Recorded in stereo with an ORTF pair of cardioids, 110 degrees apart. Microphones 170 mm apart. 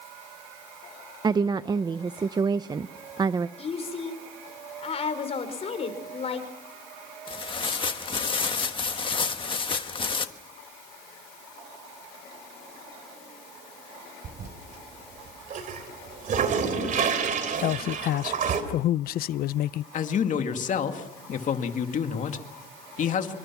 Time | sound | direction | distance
1.2 | a woman speaking | 25° right | 0.6 m
3.6 | a woman speaking | 35° left | 5 m
7.3 | tearing paper | 30° left | 1.3 m
14.2 | a toilet flushing | 50° right | 3 m
17.6 | a man speaking | 60° left | 0.5 m
19.9 | a man speaking | 50° left | 2 m